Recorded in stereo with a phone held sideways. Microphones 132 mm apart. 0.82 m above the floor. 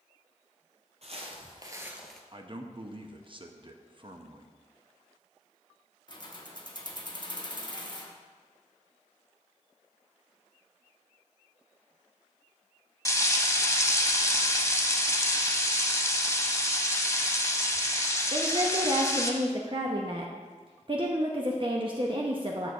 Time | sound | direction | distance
1.0 | footsteps | 55° right (ahead or behind) | 1.5 m
2.3 | a man speaking | 40° right (ahead or behind) | 0.7 m
6.1 | keys jangling | 35° left (ahead or behind) | 0.8 m
13.1 | frying | 25° left (ahead or behind) | 0.7 m
18.3 | a woman speaking | 40° right (ahead or behind) | 0.6 m